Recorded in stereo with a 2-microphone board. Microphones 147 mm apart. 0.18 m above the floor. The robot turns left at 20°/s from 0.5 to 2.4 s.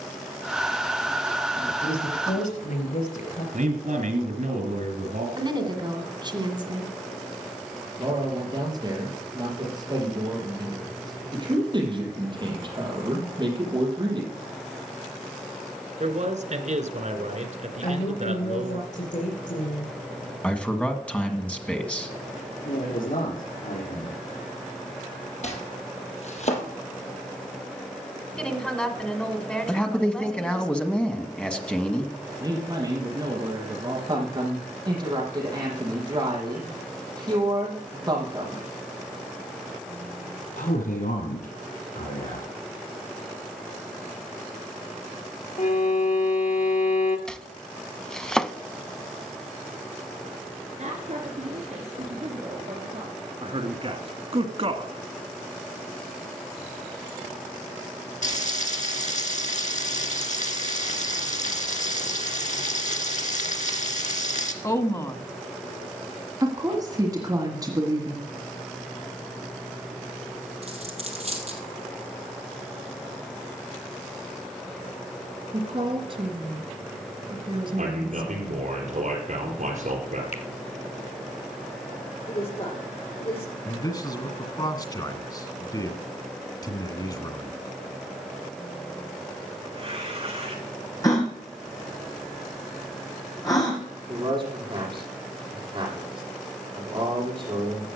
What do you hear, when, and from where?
1.8 s a woman speaking: 60° left (ahead or behind), 4 m; by 3.4 s 70° left (ahead or behind), 4 m
3.5 s a man speaking: 65° right (ahead or behind), 3 m
5.4 s a woman speaking: 35° right (ahead or behind), 1.9 m
8.0 s a man speaking: 30° right (ahead or behind), 4.5 m
11.3 s a man speaking: 35° right (ahead or behind), 4.5 m
16.0 s a man speaking: 60° right (ahead or behind), 1.7 m
17.8 s a woman speaking: 60° left (ahead or behind), 3 m
20.4 s a man speaking: 10° left (ahead or behind), 1.6 m
22.6 s a man speaking: 70° left (ahead or behind), 4.5 m
25.4 s chopping: 55° left (ahead or behind), 3 m
28.4 s a woman speaking: 10° left (ahead or behind), 1.4 m
29.7 s a man speaking: 5° left (ahead or behind), 1.3 m
32.4 s a man speaking: 30° right (ahead or behind), 1.9 m
34.1 s a woman speaking: 30° right (ahead or behind), 7.5 m
40.6 s a man speaking: 75° left (ahead or behind), 5 m
45.6 s a violin: 65° left (ahead or behind), 1.3 m
47.3 s chopping: 5° left (ahead or behind), 0.5 m
50.8 s a woman speaking: 55° right (ahead or behind), 2.5 m
53.4 s a man speaking: 45° right (ahead or behind), 1.5 m
58.2 s frying: 60° left (ahead or behind), 1.7 m
64.6 s a woman speaking: 20° left (ahead or behind), 1.2 m
66.4 s a woman speaking: 25° right (ahead or behind), 1.8 m
70.6 s a dropped coin: 50° right (ahead or behind), 2.5 m
75.5 s a woman speaking: 40° right (ahead or behind), 2.5 m
77.8 s a man speaking: 65° right (ahead or behind), 3.5 m
80.3 s a finger snap: 60° left (ahead or behind), 2 m
82.3 s a woman speaking: 40° left (ahead or behind), 8 m
83.7 s a man speaking: 30° left (ahead or behind), 2 m
89.6 s tearing paper: 40° right (ahead or behind), 8 m
91.0 s a gasp: 25° left (ahead or behind), 3.5 m
94.1 s a man speaking: 35° right (ahead or behind), 8.5 m